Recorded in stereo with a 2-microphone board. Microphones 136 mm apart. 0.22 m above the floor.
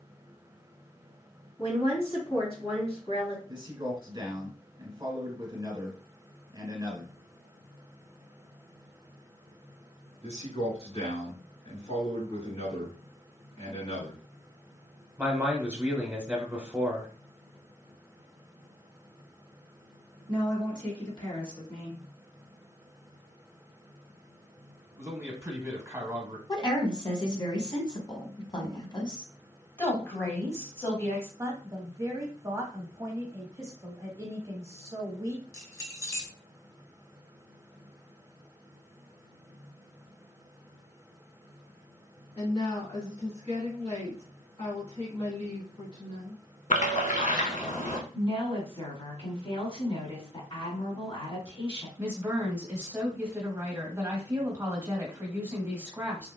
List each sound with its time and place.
1.6 s a woman speaking: 45° left (ahead or behind), 1.9 m
3.5 s a man speaking: 30° right (ahead or behind), 1.2 m
10.2 s a man speaking: 50° left (ahead or behind), 2.5 m
15.2 s a man speaking: 15° right (ahead or behind), 1.0 m
20.3 s a woman speaking: 35° left (ahead or behind), 1.5 m
25.0 s a man speaking: 20° right (ahead or behind), 1.5 m
26.5 s a woman speaking: 35° left (ahead or behind), 1.1 m
29.8 s a woman speaking: 20° left (ahead or behind), 1.2 m
31.4 s a woman speaking: 25° right (ahead or behind), 1.1 m
35.5 s keys jangling: 25° left (ahead or behind), 1.2 m
42.4 s a woman speaking: 50° left (ahead or behind), 2 m
46.7 s a splash: 65° left (ahead or behind), 0.6 m
48.1 s a woman speaking: 45° left (ahead or behind), 1.8 m
52.0 s a woman speaking: 20° right (ahead or behind), 1.2 m